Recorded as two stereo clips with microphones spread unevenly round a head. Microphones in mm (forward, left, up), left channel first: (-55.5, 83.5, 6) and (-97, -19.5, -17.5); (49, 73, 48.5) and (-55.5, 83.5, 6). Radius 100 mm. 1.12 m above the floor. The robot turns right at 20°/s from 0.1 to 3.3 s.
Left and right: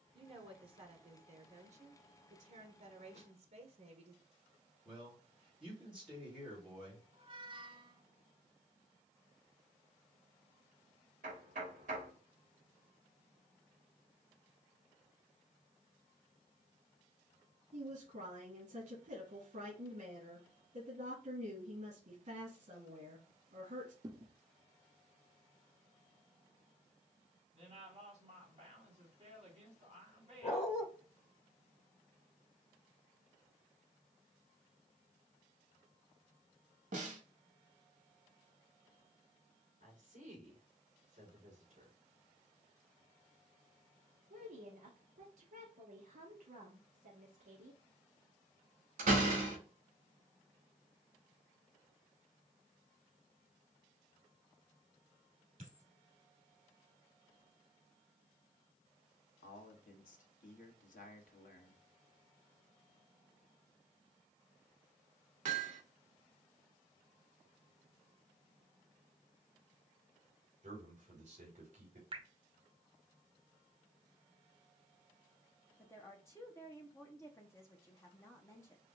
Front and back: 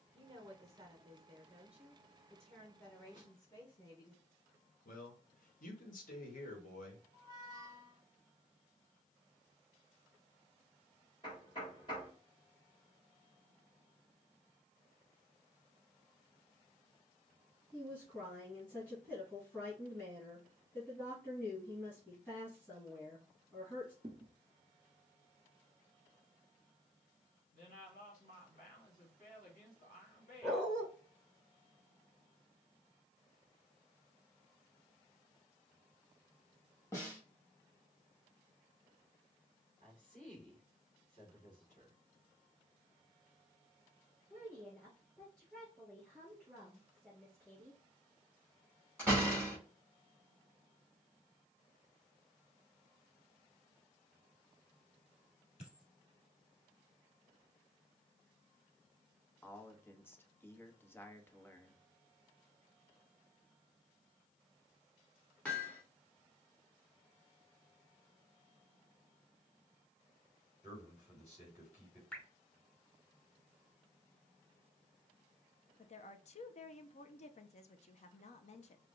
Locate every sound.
0.1 s a woman speaking: 145° right, 0.9 m; by 4.2 s 85° right, 0.9 m
3.1 s a snare drum: 60° right, 2.5 m
4.8 s a man speaking: 30° right, 1.5 m
7.1 s a squeak: 100° right, 0.6 m
11.2 s knocking: 75° right, 1.8 m
17.7 s a woman speaking: 90° right, 1.8 m
24.0 s a thud: 135° right, 0.5 m
27.5 s a woman speaking: 50° right, 2.5 m
30.4 s a dog barking: 70° left, 1.8 m
36.9 s a snare drum: 85° right, 1.6 m
39.8 s a woman speaking: 60° right, 2.5 m
44.3 s a woman speaking: 95° right, 2.5 m
49.0 s a door slam: 85° right, 2.5 m
55.6 s a dropped coin: 55° right, 3 m
59.4 s a man speaking: 65° left, 1.2 m
65.5 s hammering: 95° right, 0.6 m
70.6 s a man speaking: 60° right, 3 m
72.1 s dripping: 105° right, 0.6 m
75.8 s a woman speaking: 10° right, 0.6 m